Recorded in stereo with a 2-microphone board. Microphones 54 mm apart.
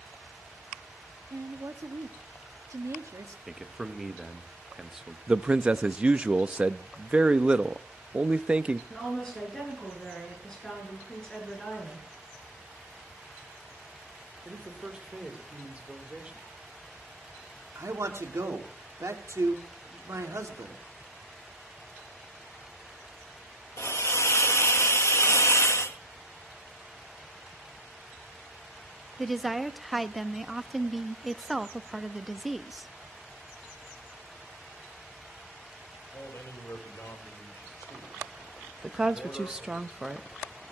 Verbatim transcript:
And what's a week? Teenagers. Take it from me then, pencil. The princess, as usual, said very little, only thanking. An almost identical variant was found in Prince Edward Island. What is the first phase of human civilization? I want to go back to my husband. The desire to hide them may often be itself a part of the disease. The clouds were too strong for it.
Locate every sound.
1.3 s a woman speaking: 70° right (ahead or behind), 1.7 m
3.5 s a man speaking: 10° right (ahead or behind), 1.3 m
5.3 s a man speaking: 20° right (ahead or behind), 0.6 m
8.9 s a woman speaking: 10° left (ahead or behind), 10 m
14.4 s a man speaking: 20° right (ahead or behind), 3.5 m
17.8 s a man speaking: 65° right (ahead or behind), 2 m
23.8 s a hiss: 55° left (ahead or behind), 1.3 m
29.2 s a woman speaking: 5° right (ahead or behind), 0.7 m
36.1 s a man speaking: 65° left (ahead or behind), 4.5 m
38.8 s a woman speaking: 15° right (ahead or behind), 0.9 m